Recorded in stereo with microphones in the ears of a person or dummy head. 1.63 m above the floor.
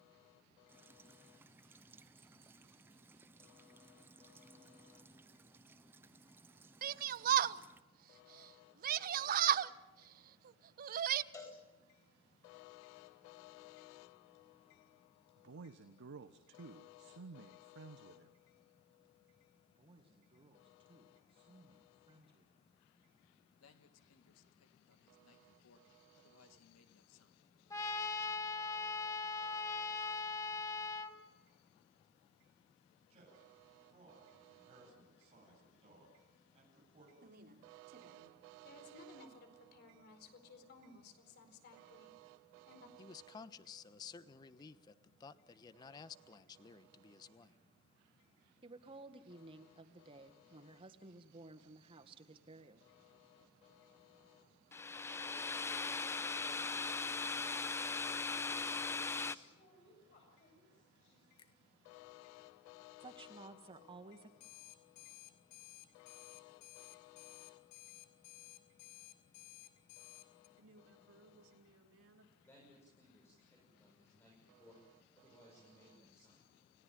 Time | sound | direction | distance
0.7 | dripping | 15° right (ahead or behind) | 0.8 m
6.8 | a shout | 50° right (ahead or behind) | 1.0 m
11.3 | a cowbell | 20° left (ahead or behind) | 4 m
15.4 | a man speaking | 65° right (ahead or behind) | 1.1 m
19.7 | a man speaking | 25° right (ahead or behind) | 2.0 m
23.6 | a man speaking | 90° left | 2 m
27.7 | a trumpet | 15° left (ahead or behind) | 1.9 m
33.1 | a man speaking | 35° right (ahead or behind) | 9 m
37.2 | a woman speaking | 55° right (ahead or behind) | 4 m
38.6 | a woman speaking | 55° left (ahead or behind) | 4.5 m
43.0 | a man speaking | 20° left (ahead or behind) | 1.2 m
48.6 | a woman speaking | 35° right (ahead or behind) | 1.7 m
54.7 | a hair dryer | 15° left (ahead or behind) | 0.8 m
59.5 | a woman speaking | 45° left (ahead or behind) | 7 m
61.4 | a finger snap | 30° left (ahead or behind) | 1.1 m
63.0 | a woman speaking | 30° right (ahead or behind) | 1.4 m
64.4 | an alarm clock | 60° left (ahead or behind) | 2.5 m
70.6 | a woman speaking | 80° right | 4 m
72.5 | a man speaking | 10° left (ahead or behind) | 7 m